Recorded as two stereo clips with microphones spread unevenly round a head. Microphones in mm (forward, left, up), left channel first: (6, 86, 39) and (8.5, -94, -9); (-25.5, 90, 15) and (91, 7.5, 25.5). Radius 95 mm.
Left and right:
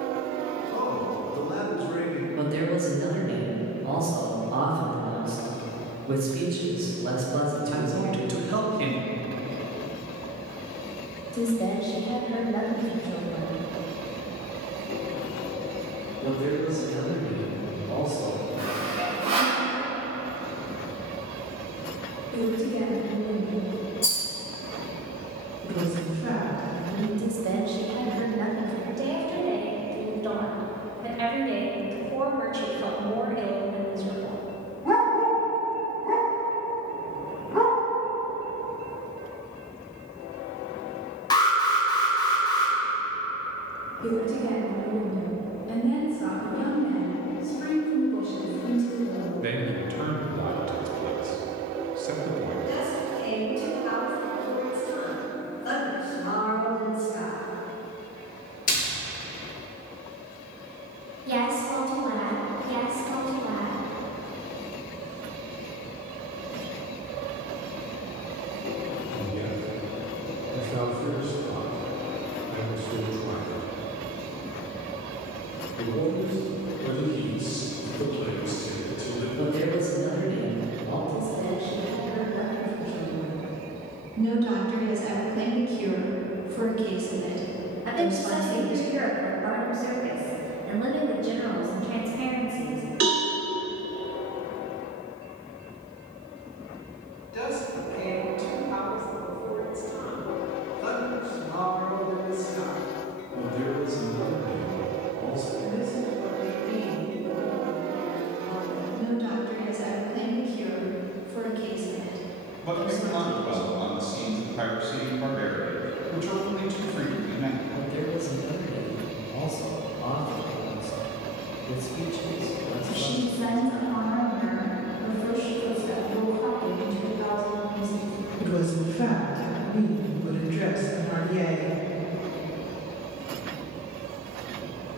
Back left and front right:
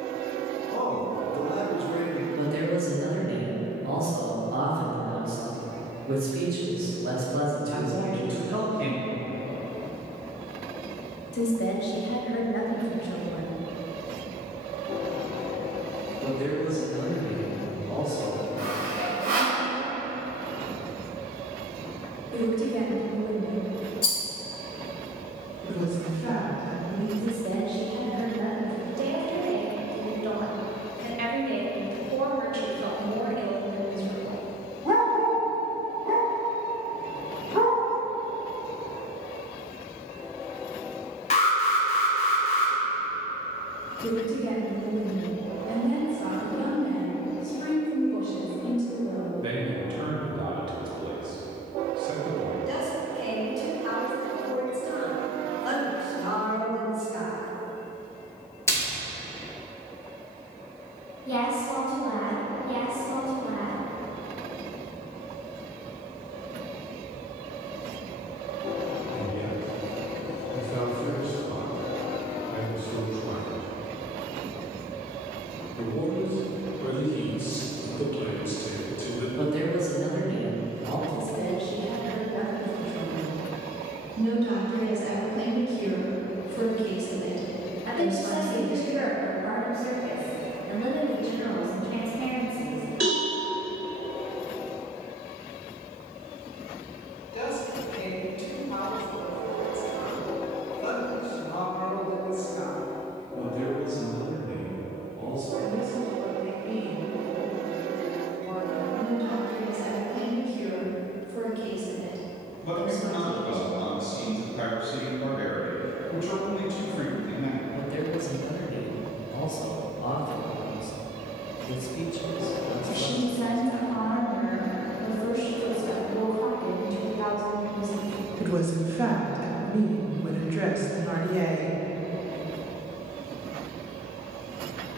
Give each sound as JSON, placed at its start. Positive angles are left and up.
{"t": 0.7, "sound": "a man speaking", "azimuth_deg": 105, "distance_m": 0.6}
{"t": 2.4, "sound": "a man speaking", "azimuth_deg": -60, "distance_m": 1.0}
{"t": 7.7, "sound": "a man speaking", "azimuth_deg": -115, "distance_m": 0.7}
{"t": 11.3, "sound": "a woman speaking", "azimuth_deg": 160, "distance_m": 0.5}
{"t": 16.2, "sound": "a man speaking", "azimuth_deg": 55, "distance_m": 1.6}
{"t": 18.6, "sound": "sawing", "azimuth_deg": -25, "distance_m": 1.1}
{"t": 22.3, "sound": "a woman speaking", "azimuth_deg": 50, "distance_m": 1.7}
{"t": 24.0, "sound": "a rattle", "azimuth_deg": 120, "distance_m": 0.7}
{"t": 25.6, "sound": "a woman speaking", "azimuth_deg": -125, "distance_m": 1.3}
{"t": 27.2, "sound": "a woman speaking", "azimuth_deg": -100, "distance_m": 0.7}
{"t": 29.0, "sound": "a woman speaking", "azimuth_deg": -20, "distance_m": 1.0}
{"t": 34.9, "sound": "a dog barking", "azimuth_deg": 20, "distance_m": 1.2}
{"t": 41.3, "sound": "an alarm", "azimuth_deg": 165, "distance_m": 0.6}
{"t": 44.0, "sound": "a woman speaking", "azimuth_deg": 80, "distance_m": 1.7}
{"t": 49.4, "sound": "a man speaking", "azimuth_deg": -95, "distance_m": 0.6}
{"t": 52.7, "sound": "a woman speaking", "azimuth_deg": 50, "distance_m": 1.9}
{"t": 58.7, "sound": "a splash", "azimuth_deg": 70, "distance_m": 0.9}
{"t": 61.3, "sound": "a woman speaking", "azimuth_deg": -135, "distance_m": 1.1}
{"t": 62.6, "sound": "a woman speaking", "azimuth_deg": -70, "distance_m": 0.7}
{"t": 69.1, "sound": "a man speaking", "azimuth_deg": -135, "distance_m": 0.6}
{"t": 75.8, "sound": "a man speaking", "azimuth_deg": 70, "distance_m": 1.2}
{"t": 79.4, "sound": "a man speaking", "azimuth_deg": 50, "distance_m": 1.8}
{"t": 81.1, "sound": "a woman speaking", "azimuth_deg": 55, "distance_m": 1.6}
{"t": 84.2, "sound": "a woman speaking", "azimuth_deg": -55, "distance_m": 0.8}
{"t": 87.8, "sound": "a woman speaking", "azimuth_deg": -75, "distance_m": 0.9}
{"t": 93.0, "sound": "a cowbell", "azimuth_deg": -85, "distance_m": 1.6}
{"t": 97.3, "sound": "a woman speaking", "azimuth_deg": 95, "distance_m": 1.1}
{"t": 103.3, "sound": "a man speaking", "azimuth_deg": -90, "distance_m": 1.5}
{"t": 105.5, "sound": "a woman speaking", "azimuth_deg": 45, "distance_m": 1.1}
{"t": 108.9, "sound": "a woman speaking", "azimuth_deg": -55, "distance_m": 1.3}
{"t": 112.6, "sound": "a man speaking", "azimuth_deg": -165, "distance_m": 0.7}
{"t": 117.7, "sound": "a man speaking", "azimuth_deg": 150, "distance_m": 0.6}
{"t": 122.8, "sound": "a woman speaking", "azimuth_deg": 80, "distance_m": 1.3}
{"t": 128.4, "sound": "a woman speaking", "azimuth_deg": 40, "distance_m": 0.8}